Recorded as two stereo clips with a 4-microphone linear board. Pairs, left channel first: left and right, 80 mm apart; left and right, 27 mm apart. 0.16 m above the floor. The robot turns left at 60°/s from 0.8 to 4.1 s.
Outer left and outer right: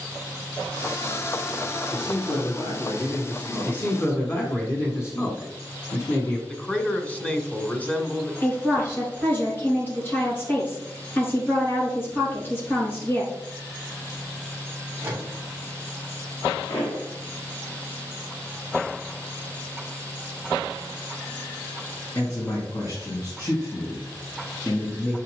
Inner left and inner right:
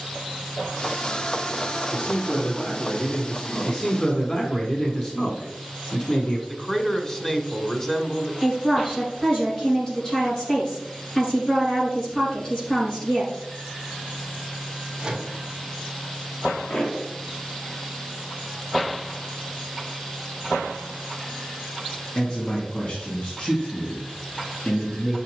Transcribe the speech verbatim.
seem to have evaporated into smoke. They seem to have evaporated into smoke, which may be... The crater of Snæfell resembled... A flush of pleasure came into the child's face as he brought out of his pocket his promised gift. Answer my questions truthfully, and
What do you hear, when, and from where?
1.9 s a man speaking: 115° left, 3 m; by 4.7 s 20° right, 3 m
3.6 s a man speaking: 20° left (ahead or behind), 1.4 m; by 6.4 s 35° left (ahead or behind), 1.4 m
6.5 s a man speaking: 20° left (ahead or behind), 1.1 m
8.4 s a woman speaking: 25° left (ahead or behind), 4 m
15.0 s a microwave: 25° right (ahead or behind), 2.5 m
16.7 s a pop: 80° left, 3.5 m
22.1 s a man speaking: 50° left (ahead or behind), 2 m